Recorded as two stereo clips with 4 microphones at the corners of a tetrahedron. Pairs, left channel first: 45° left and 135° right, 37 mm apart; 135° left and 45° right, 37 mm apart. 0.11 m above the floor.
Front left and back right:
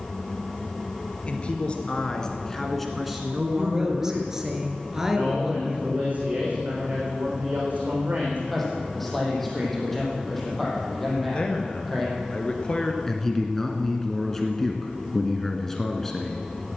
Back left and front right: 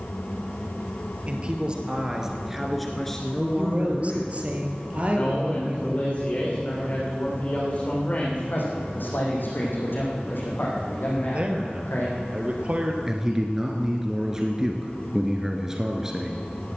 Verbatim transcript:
In people's eyes, the cabbage question no You longer wrote resonates. saying, I No, and if it lays the eggs, you're not going to have to work the Yellowstone branch. Preston, the sliding screens were gently pushed apart. We're getting mad. Aaron, okay? I required, and he did not need Laura's rebuke when he heard his father say,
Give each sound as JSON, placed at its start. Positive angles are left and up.
{"t": 1.3, "sound": "a man speaking", "azimuth_deg": 0, "distance_m": 2.5}
{"t": 3.5, "sound": "a woman speaking", "azimuth_deg": -65, "distance_m": 2.5}
{"t": 5.1, "sound": "a man speaking", "azimuth_deg": -175, "distance_m": 6.0}
{"t": 8.5, "sound": "a man speaking", "azimuth_deg": 130, "distance_m": 5.0}
{"t": 11.1, "sound": "a man speaking", "azimuth_deg": -10, "distance_m": 1.8}
{"t": 13.1, "sound": "a man speaking", "azimuth_deg": -15, "distance_m": 1.2}